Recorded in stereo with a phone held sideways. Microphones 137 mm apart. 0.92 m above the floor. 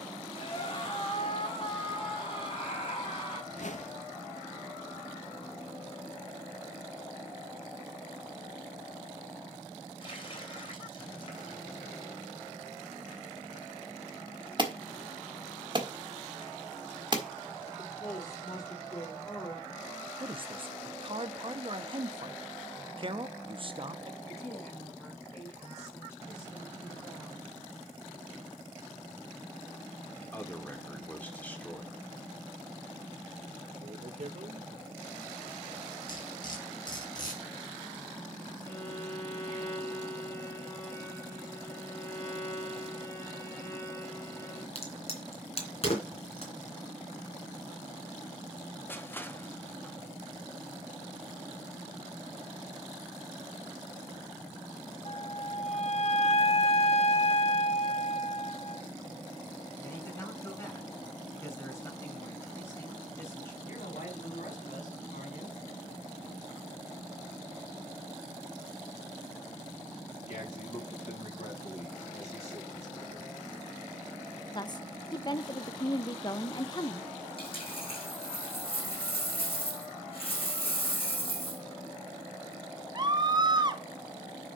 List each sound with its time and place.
0.3 s a scream: 40° left (ahead or behind), 2.5 m; by 3.4 s 45° left (ahead or behind), 4.5 m
3.5 s a whoosh: 60° left (ahead or behind), 0.6 m
10.0 s a running tap: 40° left (ahead or behind), 3 m
14.6 s an alarm: 35° right (ahead or behind), 1.5 m
17.8 s a woman speaking: 25° left (ahead or behind), 3.5 m
20.2 s a man speaking: 40° right (ahead or behind), 0.9 m
24.2 s a woman speaking: 20° left (ahead or behind), 4 m
30.2 s a man speaking: 10° left (ahead or behind), 2.0 m
33.8 s a man speaking: 60° right (ahead or behind), 0.8 m
36.1 s cutlery clinking: 35° left (ahead or behind), 5 m
38.6 s a violin: 25° left (ahead or behind), 5 m
44.8 s a crack: 45° left (ahead or behind), 2.5 m
48.9 s crushing: 15° left (ahead or behind), 0.7 m
55.0 s a flute: 50° left (ahead or behind), 0.7 m
59.8 s a man speaking: 20° left (ahead or behind), 5 m
63.6 s a man speaking: 70° left (ahead or behind), 4 m
70.3 s a man speaking: 50° left (ahead or behind), 5.5 m
74.5 s a woman speaking: 30° left (ahead or behind), 0.6 m
77.4 s a dropped coin: 45° left (ahead or behind), 5 m
83.0 s a scream: 30° right (ahead or behind), 0.6 m